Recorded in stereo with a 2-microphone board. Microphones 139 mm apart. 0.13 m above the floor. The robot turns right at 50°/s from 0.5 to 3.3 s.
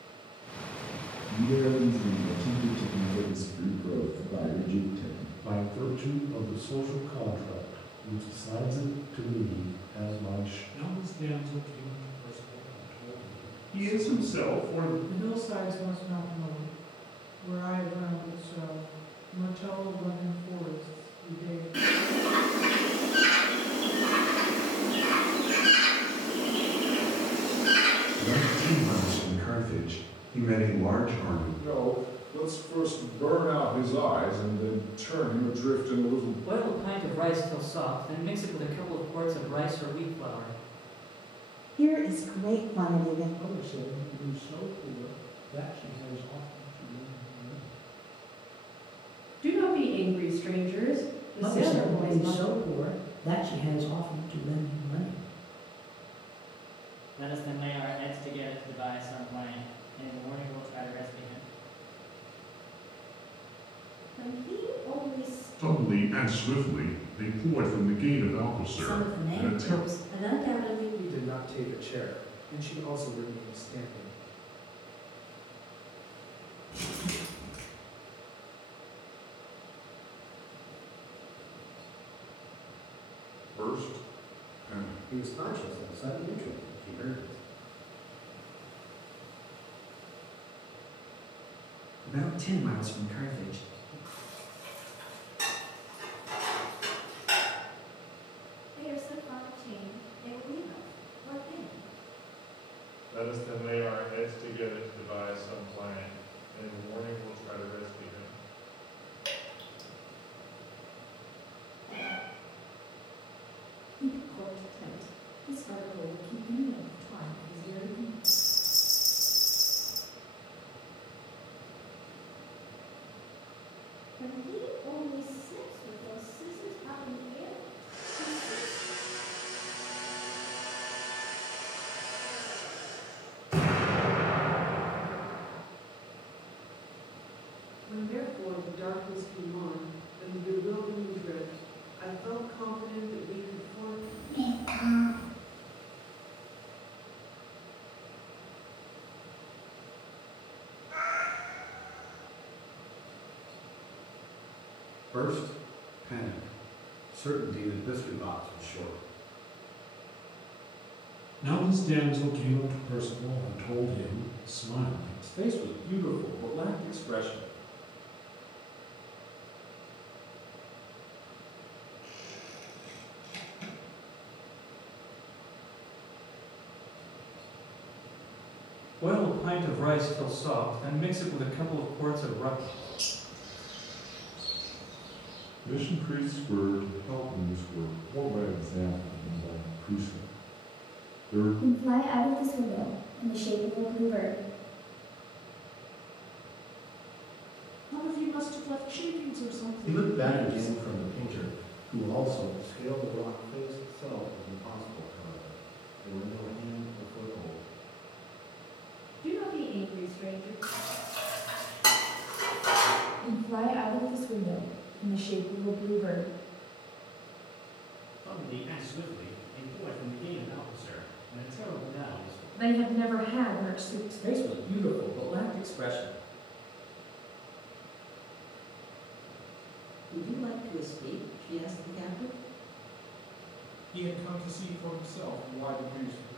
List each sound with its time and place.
1.3 s a man speaking: 125° left, 1.5 m; by 5.3 s 135° right, 1.5 m
5.4 s a man speaking: 10° right (ahead or behind), 1.3 m
10.7 s a man speaking: 5° right (ahead or behind), 1.0 m
13.7 s a man speaking: 40° left (ahead or behind), 1.5 m
15.1 s a woman speaking: 30° right (ahead or behind), 1.5 m
21.7 s a bird: centre (ahead or behind), 1.4 m
28.2 s a man speaking: 10° right (ahead or behind), 1.6 m
31.6 s a man speaking: 30° left (ahead or behind), 1.8 m
36.5 s a man speaking: 25° left (ahead or behind), 1.6 m
41.8 s a woman speaking: 25° left (ahead or behind), 2.0 m
43.4 s a man speaking: 25° right (ahead or behind), 1.5 m
49.4 s a woman speaking: 10° left (ahead or behind), 1.8 m
51.4 s a man speaking: 25° left (ahead or behind), 1.2 m
57.2 s a man speaking: 55° left (ahead or behind), 1.9 m
64.2 s a woman speaking: 20° right (ahead or behind), 1.6 m
65.6 s a man speaking: 5° left (ahead or behind), 1.2 m
68.8 s a woman speaking: 20° left (ahead or behind), 1.7 m
71.0 s a man speaking: 35° left (ahead or behind), 1.7 m
76.7 s crumpling: 15° right (ahead or behind), 1.2 m
83.6 s a man speaking: 40° left (ahead or behind), 1.5 m
85.1 s a man speaking: 20° right (ahead or behind), 1.7 m
92.1 s a man speaking: 5° left (ahead or behind), 1.1 m
94.0 s dishes clattering: 20° right (ahead or behind), 1.2 m
98.8 s a woman speaking: centre (ahead or behind), 1.3 m
103.1 s a man speaking: 30° left (ahead or behind), 1.4 m
109.2 s dripping: 30° left (ahead or behind), 1.0 m
111.9 s a cat meowing: 75° left (ahead or behind), 1.3 m
114.0 s a woman speaking: centre (ahead or behind), 1.9 m
118.2 s a bell: 30° right (ahead or behind), 0.5 m
124.2 s a woman speaking: 45° left (ahead or behind), 1.6 m
127.8 s a blender: 25° left (ahead or behind), 1.3 m
133.5 s an explosion: 20° right (ahead or behind), 1.0 m
137.9 s a woman speaking: 10° right (ahead or behind), 1.7 m
144.0 s a child speaking: 30° left (ahead or behind), 0.8 m
150.9 s a cat meowing: 30° right (ahead or behind), 0.6 m
155.1 s a man speaking: 30° right (ahead or behind), 1.2 m
161.4 s a man speaking: 10° left (ahead or behind), 1.5 m
165.2 s a man speaking: 35° left (ahead or behind), 1.6 m
172.0 s a squeak: 70° left (ahead or behind), 1.0 m
179.0 s a man speaking: 25° left (ahead or behind), 1.4 m
182.6 s a bird: 35° right (ahead or behind), 1.4 m
185.6 s a man speaking: 15° left (ahead or behind), 1.6 m
191.6 s a woman speaking: centre (ahead or behind), 1.9 m
197.9 s a woman speaking: 45° left (ahead or behind), 1.9 m
199.9 s a man speaking: 25° left (ahead or behind), 1.4 m
202.6 s a man speaking: 25° left (ahead or behind), 1.1 m
209.2 s a woman speaking: 20° right (ahead or behind), 1.9 m
210.6 s dishes clattering: 30° left (ahead or behind), 0.9 m
213.2 s a woman speaking: 5° left (ahead or behind), 1.1 m
218.2 s a man speaking: 30° left (ahead or behind), 1.3 m
222.6 s a woman speaking: 10° right (ahead or behind), 1.1 m
224.1 s a man speaking: 30° right (ahead or behind), 1.6 m
230.1 s a woman speaking: 20° right (ahead or behind), 1.9 m
233.9 s a man speaking: 45° left (ahead or behind), 1.5 m